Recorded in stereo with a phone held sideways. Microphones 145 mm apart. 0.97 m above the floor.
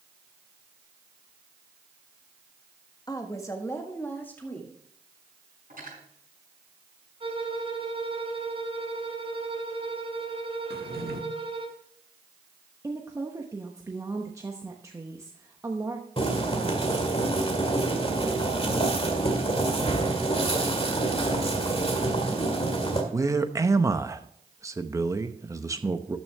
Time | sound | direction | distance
3.1 | a woman speaking | 25° left (ahead or behind) | 1.4 m
5.7 | cutlery clinking | 60° right (ahead or behind) | 6.5 m
7.2 | a violin | 40° right (ahead or behind) | 2.5 m
10.7 | a drawer | 85° right | 1.1 m
12.8 | a woman speaking | 20° right (ahead or behind) | 0.9 m
16.2 | boiling | 40° left (ahead or behind) | 1.7 m
23.1 | a man speaking | 20° right (ahead or behind) | 0.8 m